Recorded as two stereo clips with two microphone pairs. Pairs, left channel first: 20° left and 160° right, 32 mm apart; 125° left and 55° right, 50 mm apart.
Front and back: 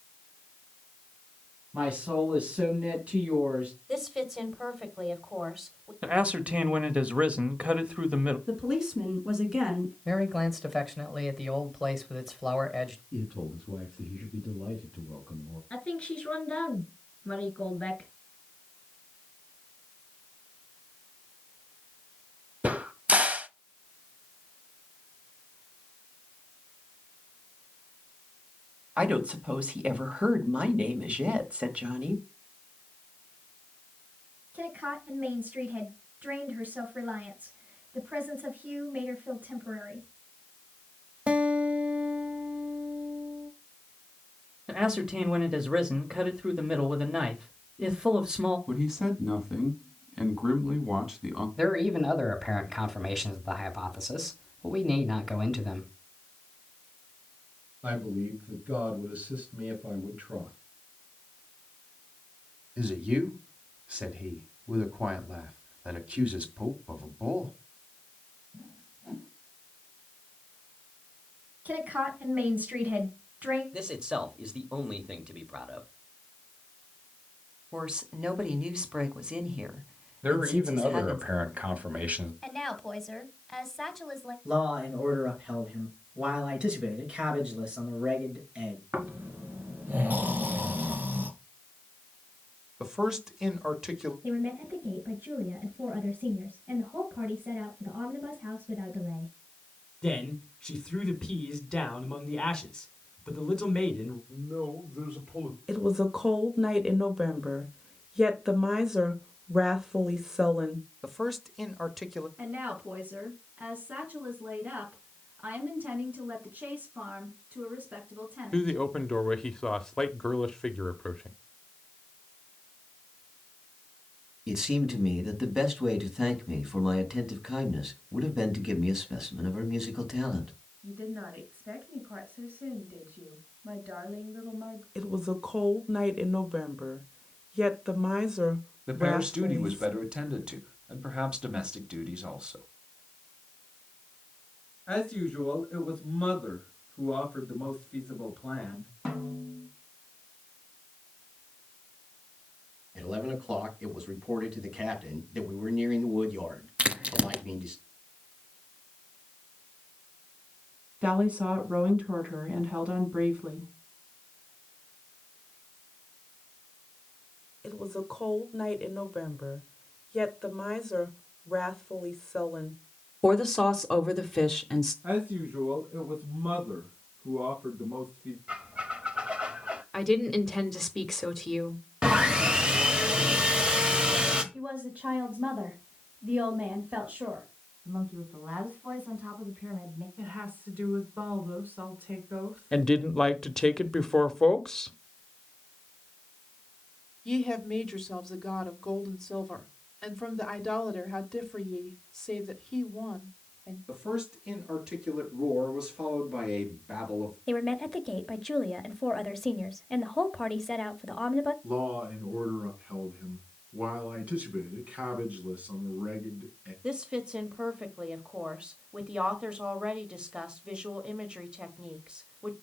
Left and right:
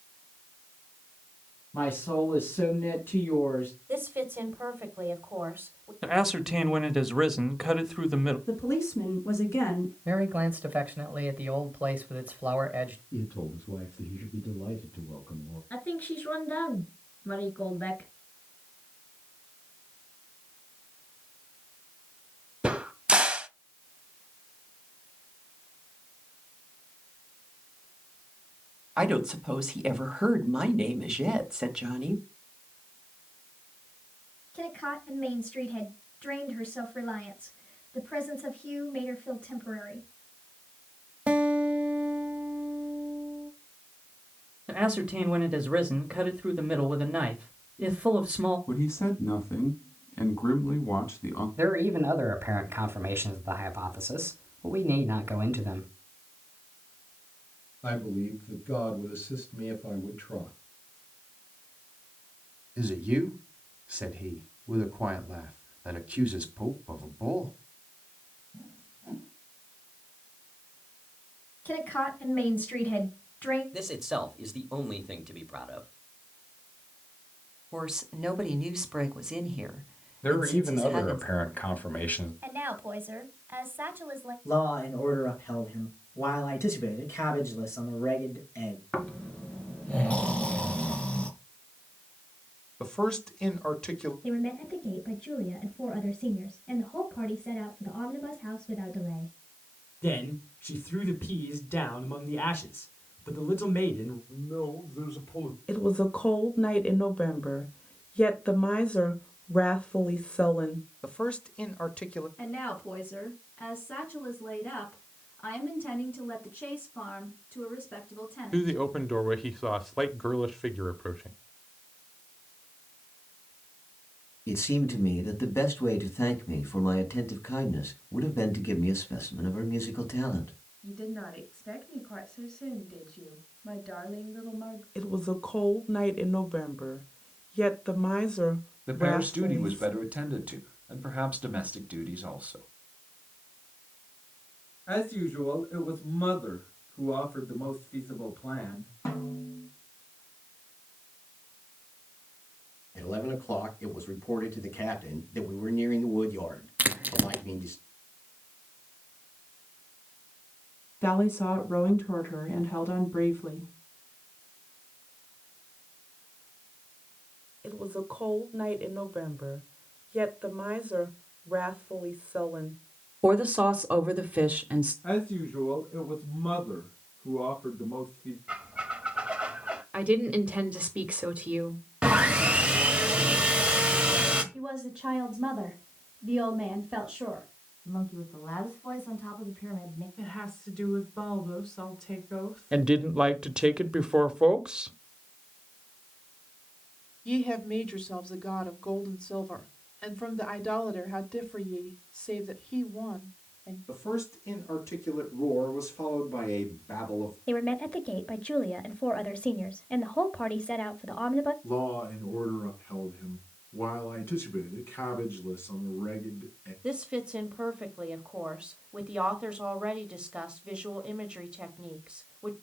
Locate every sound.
1.7 s a woman speaking: 155° left, 3 m
3.9 s a woman speaking: 85° right, 2 m
6.0 s a man speaking: 135° right, 1.1 m
8.5 s a woman speaking: 130° left, 3 m
10.1 s a man speaking: 75° right, 1.7 m
13.1 s a man speaking: 120° left, 3.5 m
15.7 s a woman speaking: 75° left, 3.5 m
22.6 s a crack: 120° right, 0.8 m
29.0 s a woman speaking: 125° right, 1.7 m
34.5 s a woman speaking: straight behind, 3 m
41.3 s a guitar: 115° right, 0.9 m
44.7 s a man speaking: 110° right, 1.1 m
48.7 s a man speaking: 120° left, 2.5 m
51.6 s a man speaking: 75° right, 1.8 m
57.8 s a man speaking: 160° left, 4.5 m
62.8 s a man speaking: 115° right, 2.0 m
68.5 s a whoosh: 90° right, 2.5 m
71.7 s a woman speaking: 170° left, 3.5 m
73.7 s a man speaking: 130° right, 1.5 m
77.7 s a woman speaking: 120° right, 1.3 m
80.2 s a man speaking: 170° left, 1.6 m
82.4 s a woman speaking: 65° right, 1.5 m
84.5 s a man speaking: 135° left, 5 m
88.9 s snoring: 170° right, 2 m
92.8 s a man speaking: 165° left, 1.4 m
94.2 s a woman speaking: 160° right, 4 m
100.0 s a man speaking: 90° left, 2.5 m
104.3 s a man speaking: 130° left, 5.5 m
105.7 s a woman speaking: 140° left, 1.0 m
111.0 s a man speaking: 110° left, 0.9 m
112.4 s a woman speaking: 170° left, 3 m
118.5 s a man speaking: 50° left, 0.8 m
124.5 s a man speaking: 125° left, 2 m
130.8 s a woman speaking: 160° right, 4 m
134.9 s a woman speaking: 160° left, 0.8 m
138.9 s a man speaking: 105° right, 1.4 m
144.9 s a man speaking: 90° left, 4 m
149.1 s a snare drum: 125° left, 3.5 m
152.9 s a man speaking: 135° left, 2.5 m
156.8 s a crack: 110° right, 0.8 m
161.0 s a woman speaking: 155° left, 3 m
167.6 s a woman speaking: 45° right, 1.1 m
173.2 s a woman speaking: 50° right, 0.9 m
175.0 s a man speaking: 175° right, 2.5 m
178.5 s a squeak: 115° right, 0.8 m
179.9 s a woman speaking: 50° right, 1.0 m
182.0 s sawing: 115° right, 1.3 m
184.5 s a woman speaking: 130° right, 2.5 m
187.8 s a woman speaking: 165° left, 3.5 m
190.2 s a woman speaking: 160° right, 3.5 m
192.7 s a woman speaking: 15° right, 0.8 m
197.2 s a woman speaking: 80° left, 1.2 m
203.9 s a man speaking: 130° left, 5 m
207.5 s a woman speaking: 95° left, 1.0 m
211.6 s a man speaking: 155° left, 4 m
216.8 s a woman speaking: 115° right, 1.3 m